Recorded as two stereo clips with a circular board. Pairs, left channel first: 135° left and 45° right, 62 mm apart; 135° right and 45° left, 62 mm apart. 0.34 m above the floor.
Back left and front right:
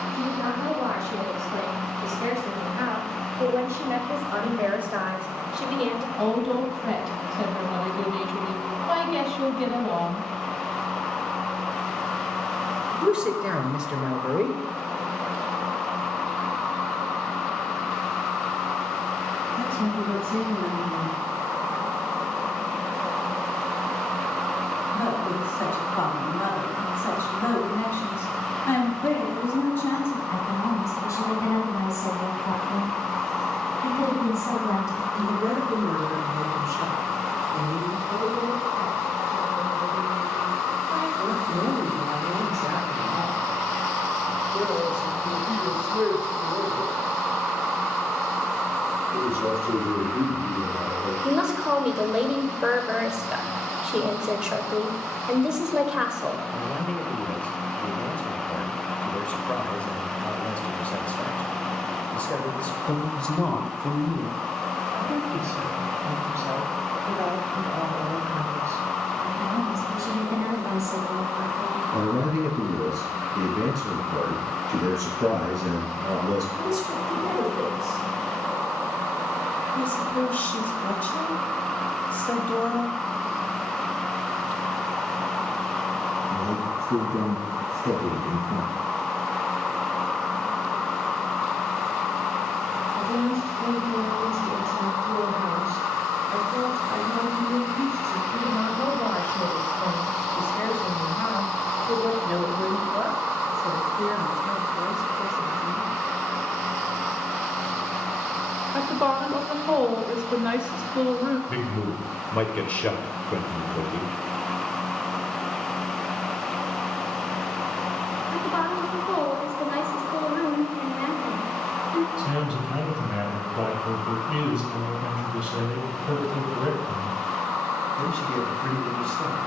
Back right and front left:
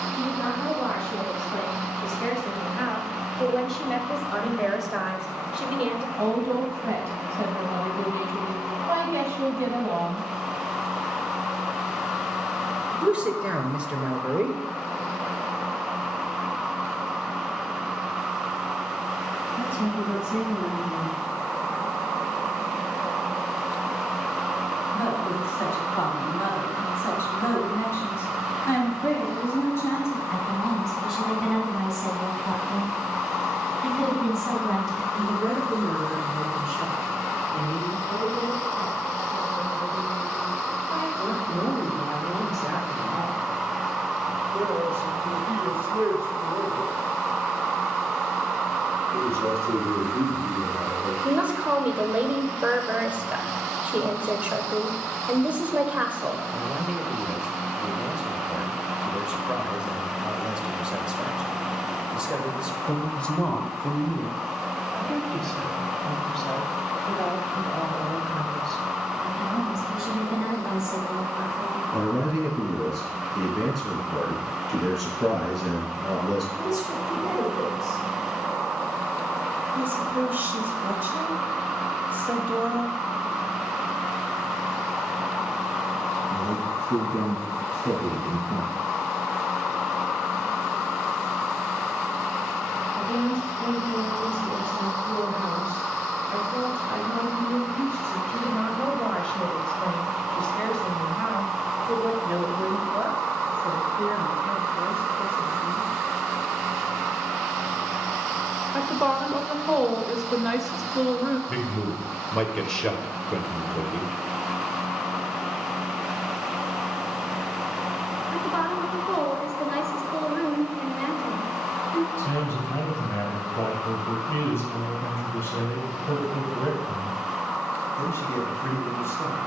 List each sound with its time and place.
0.1 s a woman speaking: 60° right, 4 m; by 6.1 s 45° left, 1.2 m
6.2 s a woman speaking: 35° left, 2 m
12.9 s a man speaking: 5° left, 0.9 m
19.6 s a woman speaking: 85° right, 3 m
24.9 s a woman speaking: 170° right, 2 m
30.3 s a woman speaking: 135° left, 2.5 m
35.1 s a woman speaking: 30° right, 4 m
38.0 s a woman speaking: 80° right, 4 m
41.2 s a woman speaking: 50° right, 4.5 m
44.5 s a man speaking: 15° left, 1.4 m
49.1 s a man speaking: straight ahead, 2.5 m
51.2 s a woman speaking: 15° left, 0.9 m
56.5 s a man speaking: 100° left, 1.1 m
62.9 s a man speaking: 175° right, 0.9 m
64.9 s a woman speaking: 55° right, 2 m
69.2 s a woman speaking: 35° right, 4 m
71.9 s a man speaking: 50° right, 3.5 m
76.6 s a woman speaking: 130° right, 3.5 m
79.8 s a woman speaking: 85° left, 1.2 m
86.3 s a man speaking: 55° right, 3.5 m
93.0 s a woman speaking: 5° right, 3.5 m
98.3 s a woman speaking: 160° left, 1.6 m
102.2 s a woman speaking: 35° left, 1.1 m
108.7 s a woman speaking: 35° right, 0.8 m
111.5 s a man speaking: 155° left, 1.1 m
118.3 s a woman speaking: 155° left, 1.0 m
122.2 s a man speaking: 115° right, 2 m
128.0 s a man speaking: 160° right, 1.8 m